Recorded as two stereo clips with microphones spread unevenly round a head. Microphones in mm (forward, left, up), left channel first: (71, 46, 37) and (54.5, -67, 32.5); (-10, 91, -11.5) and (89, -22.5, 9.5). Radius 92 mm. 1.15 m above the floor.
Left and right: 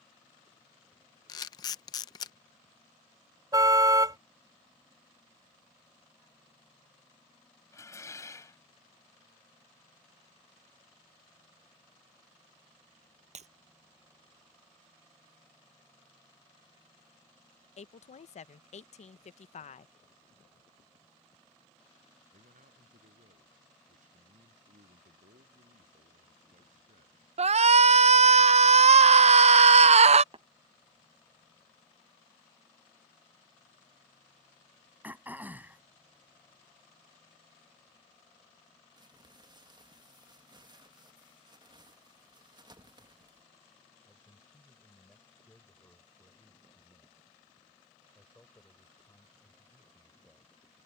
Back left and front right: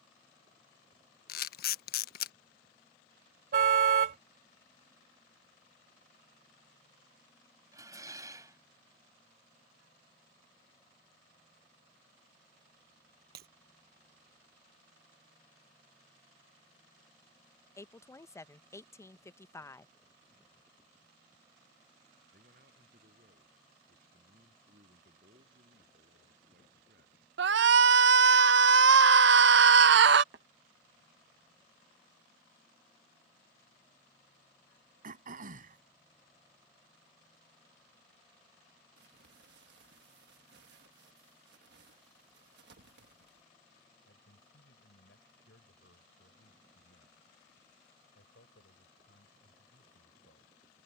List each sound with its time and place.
1.3 s a camera shutter: 145° left
3.5 s a car horn: 40° right
7.7 s dishes clattering: 15° left
13.3 s breaking glass: 80° right
17.8 s a woman speaking: 60° left
22.3 s a man speaking: 95° right
27.4 s a shout: 70° right
30.3 s tapping: 65° right
35.0 s throat clearing: 25° right
39.0 s crumpling: 50° right
44.0 s a man speaking: 160° left